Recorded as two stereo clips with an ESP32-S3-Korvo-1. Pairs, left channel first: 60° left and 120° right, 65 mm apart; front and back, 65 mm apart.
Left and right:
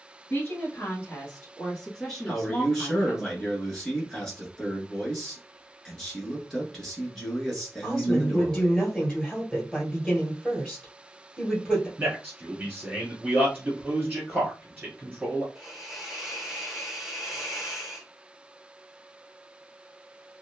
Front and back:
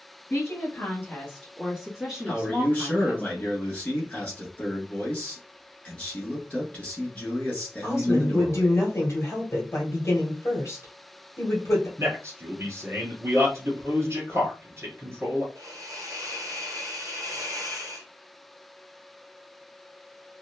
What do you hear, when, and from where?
0.3 s a woman speaking: 30° left, 1.6 m; by 3.2 s 165° left, 1.6 m
2.3 s a man speaking: 10° right, 1.3 m
7.8 s a woman speaking: 20° right, 1.7 m
12.0 s a man speaking: 170° right, 1.4 m
15.6 s a hiss: 155° left, 1.0 m